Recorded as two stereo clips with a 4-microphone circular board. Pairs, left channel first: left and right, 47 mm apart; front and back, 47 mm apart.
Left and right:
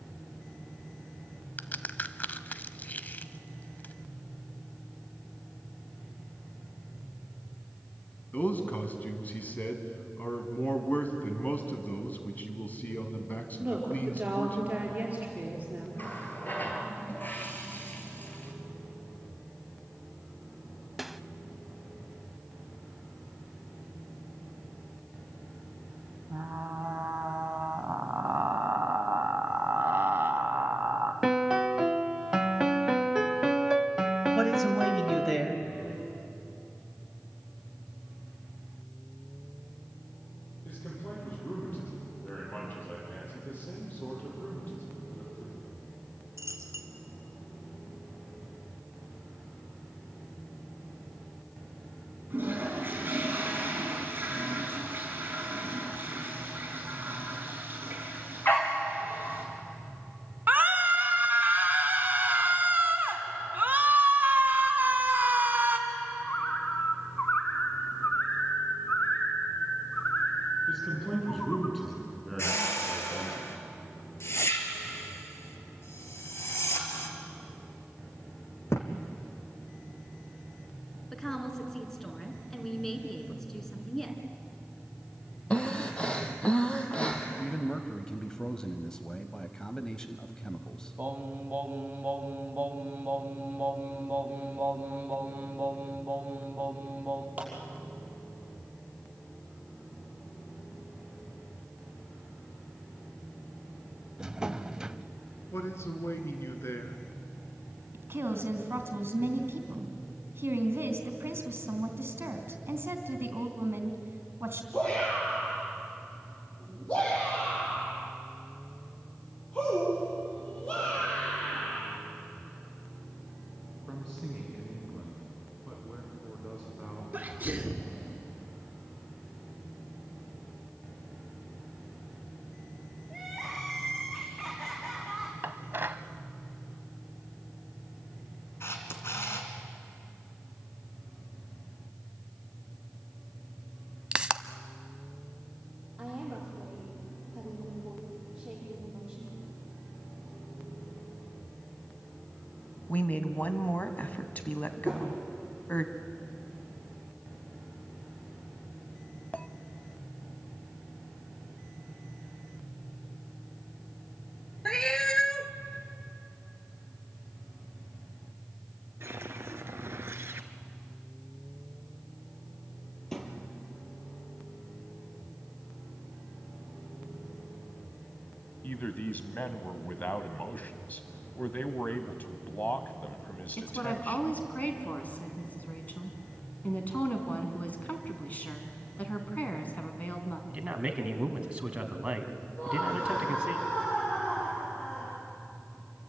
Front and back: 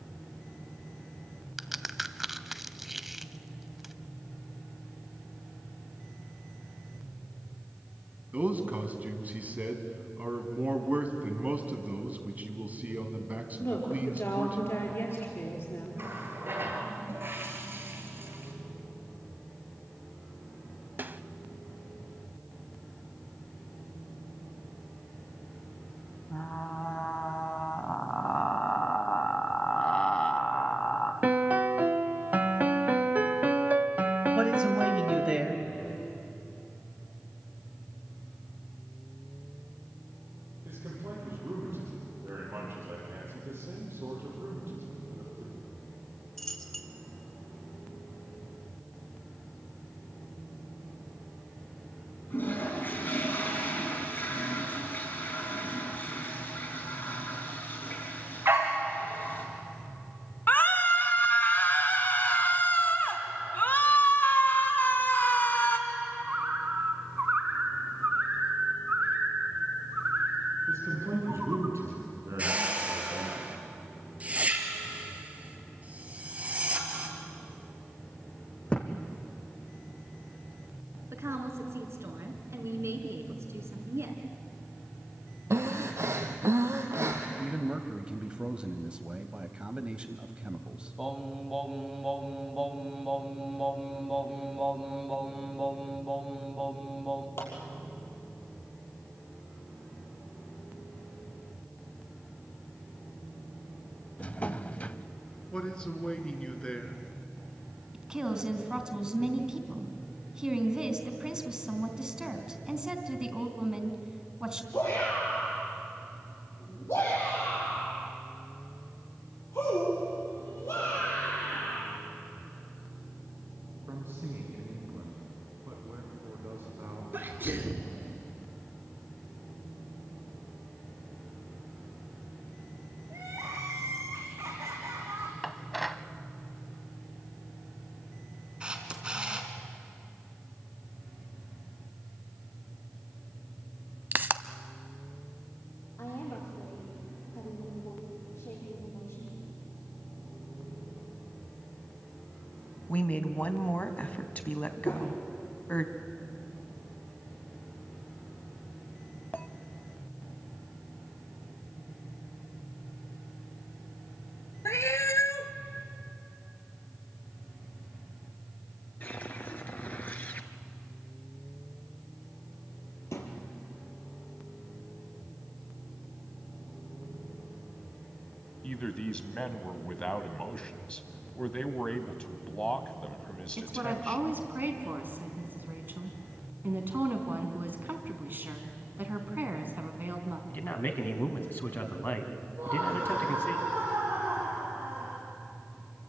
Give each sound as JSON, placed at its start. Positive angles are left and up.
{"t": 1.6, "sound": "a crack", "azimuth_deg": 95, "distance_m": 0.8}
{"t": 8.3, "sound": "a man speaking", "azimuth_deg": 135, "distance_m": 2.5}
{"t": 13.6, "sound": "a woman speaking", "azimuth_deg": -35, "distance_m": 5.0}
{"t": 16.0, "sound": "a running tap", "azimuth_deg": 140, "distance_m": 3.5}
{"t": 21.0, "sound": "a snare drum", "azimuth_deg": -175, "distance_m": 0.7}
{"t": 26.3, "sound": "frying", "azimuth_deg": -65, "distance_m": 1.4}
{"t": 31.2, "sound": "a piano", "azimuth_deg": -160, "distance_m": 0.8}
{"t": 34.4, "sound": "a man speaking", "azimuth_deg": 170, "distance_m": 1.4}
{"t": 40.6, "sound": "a man speaking", "azimuth_deg": 140, "distance_m": 10.0}
{"t": 46.4, "sound": "a dropped coin", "azimuth_deg": -80, "distance_m": 1.6}
{"t": 52.3, "sound": "a toilet flushing", "azimuth_deg": -45, "distance_m": 4.5}
{"t": 58.5, "sound": "a dog barking", "azimuth_deg": 140, "distance_m": 6.5}
{"t": 60.5, "sound": "a scream", "azimuth_deg": -45, "distance_m": 2.5}
{"t": 66.3, "sound": "a bird", "azimuth_deg": 130, "distance_m": 2.5}
{"t": 70.7, "sound": "a man speaking", "azimuth_deg": 175, "distance_m": 9.0}
{"t": 72.4, "sound": "a whoosh", "azimuth_deg": 115, "distance_m": 2.5}
{"t": 78.7, "sound": "a thud", "azimuth_deg": 65, "distance_m": 2.0}
{"t": 81.1, "sound": "a woman speaking", "azimuth_deg": 170, "distance_m": 3.0}
{"t": 85.5, "sound": "breathing", "azimuth_deg": 155, "distance_m": 2.5}
{"t": 87.4, "sound": "a man speaking", "azimuth_deg": 145, "distance_m": 1.1}
{"t": 91.0, "sound": "singing", "azimuth_deg": -100, "distance_m": 1.4}
{"t": 97.4, "sound": "a clap", "azimuth_deg": -30, "distance_m": 6.0}
{"t": 104.2, "sound": "a drawer", "azimuth_deg": -30, "distance_m": 0.7}
{"t": 105.5, "sound": "a man speaking", "azimuth_deg": 70, "distance_m": 2.5}
{"t": 107.9, "sound": "a woman speaking", "azimuth_deg": -110, "distance_m": 2.5}
{"t": 114.7, "sound": "a shout", "azimuth_deg": 25, "distance_m": 9.5}
{"t": 123.9, "sound": "a man speaking", "azimuth_deg": 170, "distance_m": 3.0}
{"t": 127.1, "sound": "a sneeze", "azimuth_deg": -150, "distance_m": 3.0}
{"t": 133.1, "sound": "crying", "azimuth_deg": 175, "distance_m": 6.0}
{"t": 135.4, "sound": "dishes clattering", "azimuth_deg": -90, "distance_m": 1.0}
{"t": 138.6, "sound": "a camera shutter", "azimuth_deg": 110, "distance_m": 2.5}
{"t": 144.1, "sound": "a pop", "azimuth_deg": -150, "distance_m": 0.7}
{"t": 146.0, "sound": "a woman speaking", "azimuth_deg": -15, "distance_m": 9.5}
{"t": 152.9, "sound": "a woman speaking", "azimuth_deg": 45, "distance_m": 1.7}
{"t": 154.8, "sound": "a whoosh", "azimuth_deg": -5, "distance_m": 9.0}
{"t": 159.3, "sound": "a clink", "azimuth_deg": 40, "distance_m": 0.9}
{"t": 164.7, "sound": "a cat meowing", "azimuth_deg": 15, "distance_m": 0.8}
{"t": 169.0, "sound": "a whoosh", "azimuth_deg": -55, "distance_m": 1.3}
{"t": 173.1, "sound": "a thud", "azimuth_deg": 10, "distance_m": 3.0}
{"t": 178.6, "sound": "a man speaking", "azimuth_deg": 55, "distance_m": 1.2}
{"t": 183.6, "sound": "a woman speaking", "azimuth_deg": 140, "distance_m": 2.5}
{"t": 190.5, "sound": "a man speaking", "azimuth_deg": -30, "distance_m": 2.0}
{"t": 192.6, "sound": "laughter", "azimuth_deg": 140, "distance_m": 8.5}